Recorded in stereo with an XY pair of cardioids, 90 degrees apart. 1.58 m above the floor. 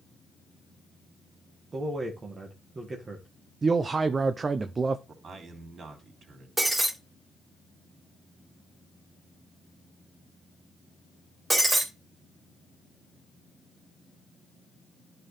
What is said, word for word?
Go away, Conrad. You'll get hurt. The old highbrow tried to bluff. I am not eternity.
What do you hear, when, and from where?
1.7 s a man speaking: 35° right, 1.9 m
3.6 s a man speaking: 35° right, 0.7 m
5.1 s a man speaking: 55° right, 4 m
6.6 s breaking glass: 15° right, 3.5 m
11.5 s breaking glass: 20° right, 3.5 m